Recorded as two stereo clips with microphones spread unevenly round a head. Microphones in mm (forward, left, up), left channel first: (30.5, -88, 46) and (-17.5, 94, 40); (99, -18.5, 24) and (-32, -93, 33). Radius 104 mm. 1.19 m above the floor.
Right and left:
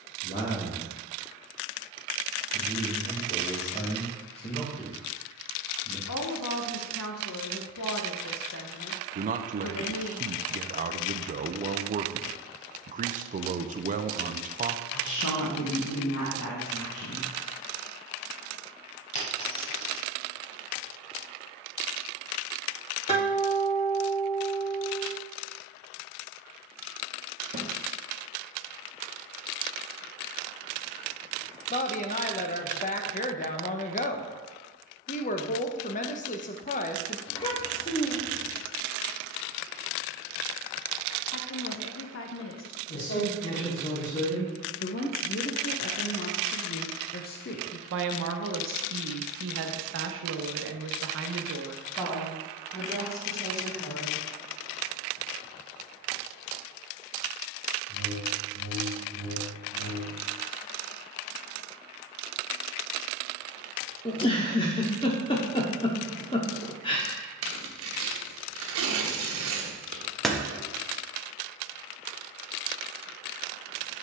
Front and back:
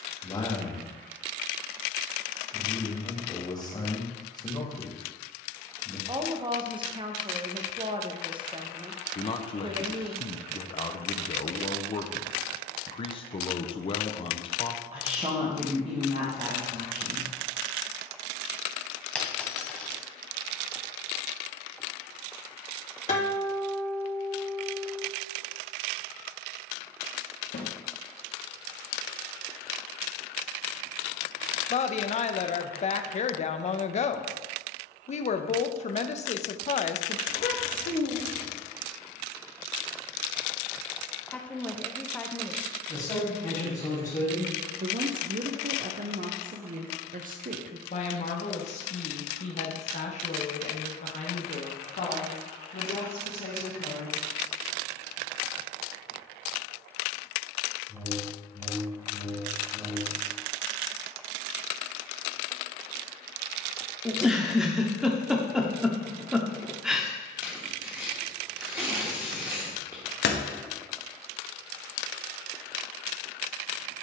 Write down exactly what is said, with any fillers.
Wow. Really simple was signed Pinocchio. All about his counselors applauded this sentiment. Do not let the heat get out of the dough while working. Grease below to well on top. Sean didn't give me that satisfaction. Bobby and I let our back hair down long ago. We were both tremendously surprised to... What's next? Checking over every five minutes. The same patients are observing the once beautiful epilogue of youth are stricken by a marvel of speed. He had saturated and was behind the door. Fine. My glass potato curry.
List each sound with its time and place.
0.2 s a man speaking: 35° right, 2 m
6.1 s a woman speaking: 90° right, 0.9 m
9.2 s a man speaking: 75° left, 0.6 m
14.9 s a woman speaking: 95° right, 1.4 m
19.1 s a dropped coin: 55° right, 1.1 m
23.1 s a guitar: 15° right, 2.5 m
27.5 s a snare drum: 60° left, 1.5 m
31.7 s a woman speaking: 20° right, 0.7 m
37.3 s a child speaking: 10° right, 1.4 m
41.3 s a woman speaking: 50° right, 0.7 m
42.9 s a man speaking: 40° right, 3.5 m
44.8 s a woman speaking: 115° right, 0.6 m
47.9 s a woman speaking: 85° left, 1.0 m
52.0 s a woman speaking: 5° left, 1.9 m
57.9 s a whoosh: 70° right, 2.5 m
64.0 s a giggle: 80° right, 0.7 m
67.4 s tearing paper: 130° left, 1.0 m
70.2 s a door slam: 15° left, 1.2 m